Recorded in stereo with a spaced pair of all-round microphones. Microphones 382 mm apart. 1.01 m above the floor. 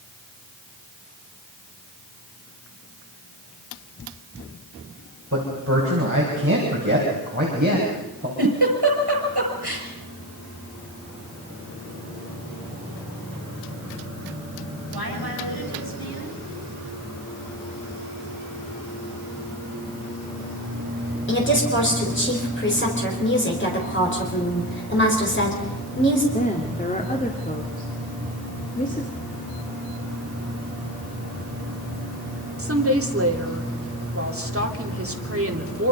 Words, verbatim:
But Bertram, I can't forget quite yet. Why am I a Luger's fan? In a discourse to the chief preceptor of music at the College of Loon, the master said, music... Then there are other folks. Missus Some days later, while stalking his prey in the forest,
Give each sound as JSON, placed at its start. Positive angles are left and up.
{"t": 5.3, "sound": "a man speaking", "side_deg": -35, "distance_m": 5.0}
{"t": 8.4, "sound": "a giggle", "side_deg": -80, "distance_m": 6.0}
{"t": 14.9, "sound": "a woman speaking", "side_deg": -65, "distance_m": 8.5}
{"t": 21.3, "sound": "a woman speaking", "side_deg": 30, "distance_m": 4.5}
{"t": 26.3, "sound": "a woman speaking", "side_deg": 20, "distance_m": 2.0}
{"t": 32.6, "sound": "a woman speaking", "side_deg": -35, "distance_m": 2.5}